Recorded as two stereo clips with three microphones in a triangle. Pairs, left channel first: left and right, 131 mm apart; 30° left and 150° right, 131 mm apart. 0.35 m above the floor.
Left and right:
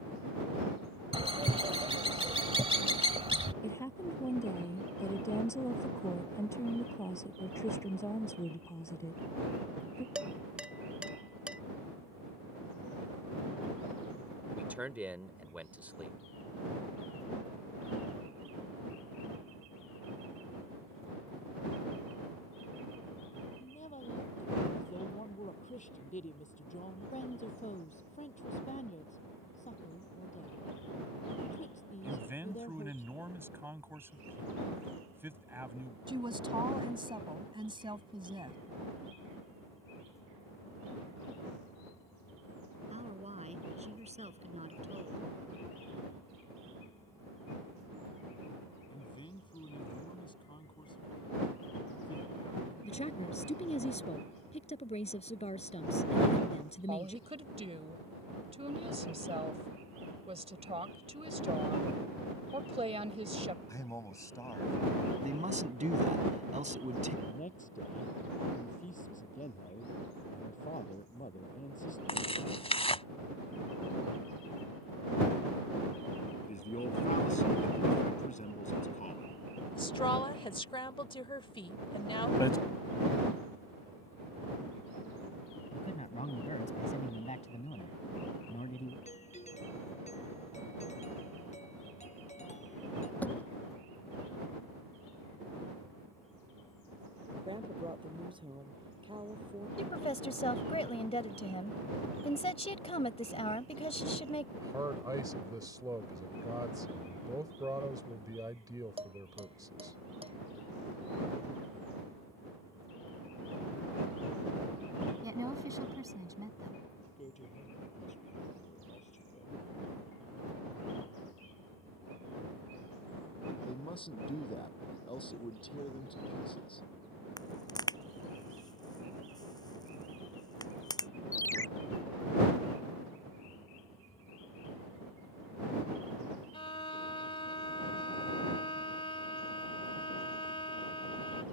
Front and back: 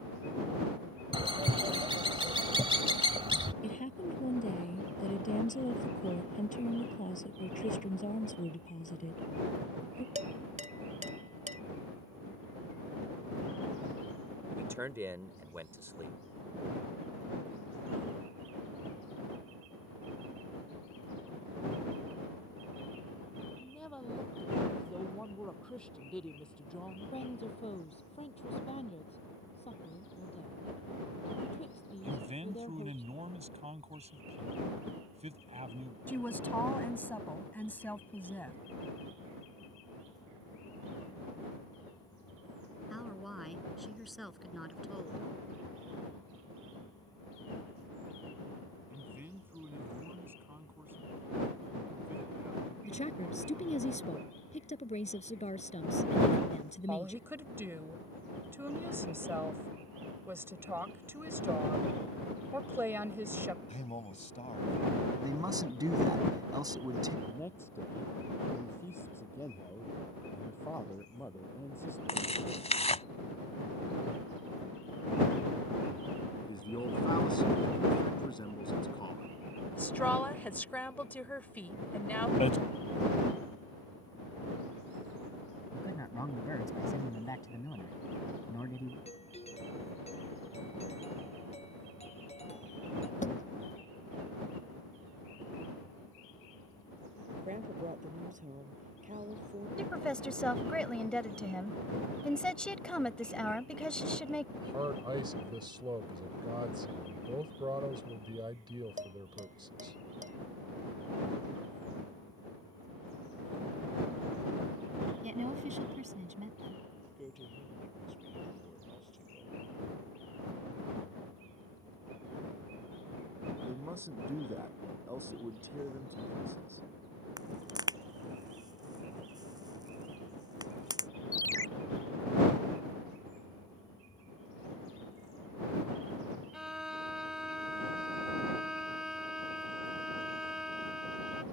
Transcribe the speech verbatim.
It happened one day that a damsel of the court, entering the closet where Tristram's arms were deposited, he turned in and went to sleep. He never looked at me as though one were a Christian, did he, Mister John? Friends or foes, French or Spaniards, suckers or dead. Betwixt these, and then through an enormous concourse of people, Fifth Avenue. She was tall and supple and self-possessed. How or why, she herself could not have told. And then through an enormous concourse of The tracker, stooping as he spoke, picked up a brace of cigar stumps and handed them to the All major. All he could do to amuse himself was to talk to his dog or play on his ship. I am almost starved. They mustn't do that, else it would take... Next day, the feast was again held, and her father, mother, and sister. Is the old fallacy that resembles its calling. Estralla had scrambled to her feet, and now... But... He could not wrong the birds by sending them back to the milliner, nor did he... Grandpa brought the news home. California. She professed herself greatly indebted to him, and said she had come at this hour because she should make... Hard ice of this slope is a godsend. Both grottos will be ideal for their purposes. Yet no official personage met them. Go to him because we have nowhere else to go. They mustn't do that, else it would tear them to pieces.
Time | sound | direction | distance
1.1 | a bird | 120° right | ?
3.6 | a woman speaking | 20° left | ?
10.2 | dishes clattering | 170° right | ?
14.6 | a man speaking | 145° right | ?
23.6 | a woman speaking | 115° left | ?
27.1 | a woman speaking | 65° left | ?
32.0 | a man speaking | 160° right | ?
36.1 | a woman speaking | 45° right | ?
42.9 | a woman speaking | 60° right | ?
48.9 | a man speaking | 140° left | ?
52.8 | a woman speaking | 55° left | ?
56.9 | a woman speaking | 85° right | ?
63.7 | a man speaking | 30° left | ?
65.2 | a man speaking | 90° right | ?
67.3 | a man speaking | 100° left | ?
72.1 | tearing paper | 55° left | ?
76.4 | a man speaking | 80° left | ?
79.8 | a woman speaking | 100° left | ?
82.4 | hammering | 35° left | ?
85.7 | a man speaking | 90° left | ?
89.0 | a doorbell | 65° left | ?
93.2 | a thud | 15° left | ?
97.5 | a woman speaking | 140° right | ?
99.8 | a woman speaking | 110° left | ?
104.6 | a man speaking | 130° right | ?
109.0 | dishes clattering | 130° right | ?
115.2 | a woman speaking | 150° right | ?
117.1 | a man speaking | 120° left | ?
123.6 | a man speaking | 140° left | ?
127.4 | a pop | 150° left | ?
131.3 | a ringtone | 55° left | ?
136.5 | a violin | 125° left | ?